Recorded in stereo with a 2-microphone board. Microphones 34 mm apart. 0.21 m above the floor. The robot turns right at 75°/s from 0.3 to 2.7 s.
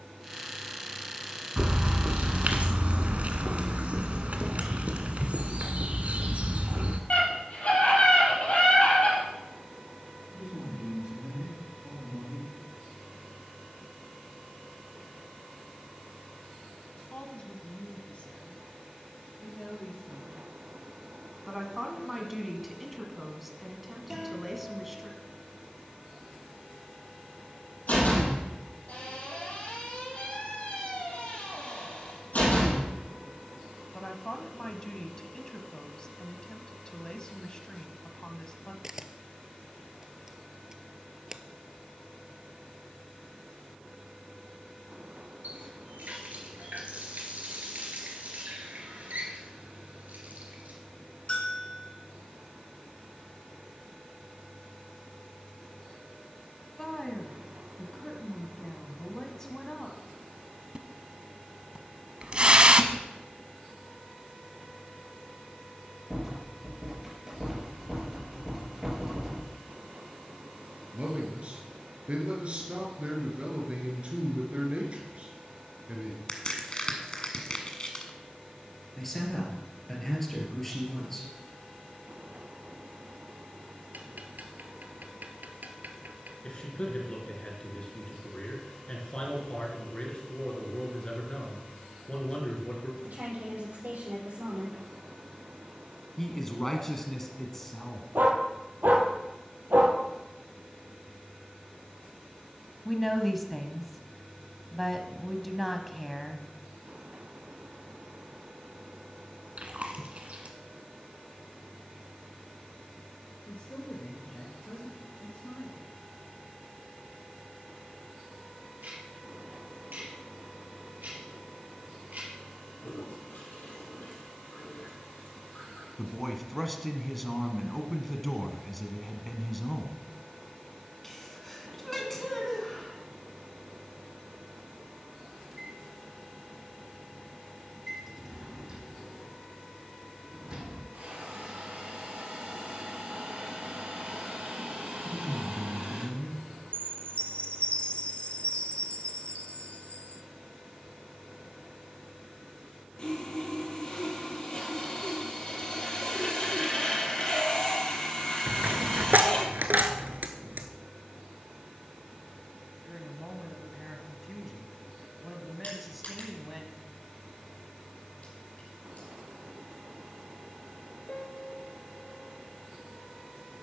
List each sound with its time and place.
1.6 s a bird: 145° right, 1.1 m; by 7.0 s 60° right, 1.1 m
7.1 s a scream: 45° left (ahead or behind), 5 m
10.3 s a man speaking: 40° right (ahead or behind), 5.5 m
17.0 s a woman speaking: 40° left (ahead or behind), 1.3 m
19.4 s a woman speaking: 35° left (ahead or behind), 4 m
21.5 s a woman speaking: 5° right (ahead or behind), 1.9 m
24.1 s a guitar: 15° right (ahead or behind), 4.5 m
27.9 s a door slam: 55° left (ahead or behind), 5 m
33.9 s a woman speaking: 25° left (ahead or behind), 1.0 m
38.8 s a camera shutter: 15° right (ahead or behind), 0.6 m
45.4 s a running tap: 55° right (ahead or behind), 2.5 m
51.3 s a bell: 35° left (ahead or behind), 2.5 m
56.8 s a woman speaking: 20° left (ahead or behind), 1.2 m
60.8 s a splash: 35° right (ahead or behind), 0.7 m
66.1 s a rattle: 10° right (ahead or behind), 4 m
70.9 s a man speaking: 35° right (ahead or behind), 2.5 m
76.3 s a crack: 30° left (ahead or behind), 1.6 m
79.0 s a man speaking: 5° left (ahead or behind), 3.5 m
83.9 s ticking: 70° right (ahead or behind), 1.3 m
86.4 s a man speaking: 35° left (ahead or behind), 3.5 m
93.0 s a woman speaking: 60° right (ahead or behind), 6 m
96.2 s a man speaking: 10° left (ahead or behind), 1.4 m
98.2 s a dog barking: 75° right (ahead or behind), 2.5 m
102.8 s a woman speaking: centre (ahead or behind), 1.1 m
109.6 s chewing: 45° right (ahead or behind), 1.7 m
113.5 s a man speaking: 60° left (ahead or behind), 2.5 m
118.8 s ticking: 65° right (ahead or behind), 5 m
122.8 s a toilet flushing: 70° left (ahead or behind), 4 m
126.0 s a man speaking: centre (ahead or behind), 1.4 m
131.0 s a sneeze: 10° left (ahead or behind), 2.5 m
135.5 s a microwave: 10° right (ahead or behind), 1.5 m
138.2 s a drawer: 35° right (ahead or behind), 5 m
140.9 s a hiss: 70° right (ahead or behind), 4.5 m
145.1 s a man speaking: 50° right (ahead or behind), 1.9 m
146.7 s a chime: 40° left (ahead or behind), 0.6 m
153.0 s sawing: 25° left (ahead or behind), 2.5 m
158.5 s a dropped coin: 70° right (ahead or behind), 1.0 m
162.8 s a woman speaking: 5° right (ahead or behind), 1.2 m
165.6 s crushing: 50° left (ahead or behind), 5.5 m
171.1 s a piano: 45° left (ahead or behind), 1.7 m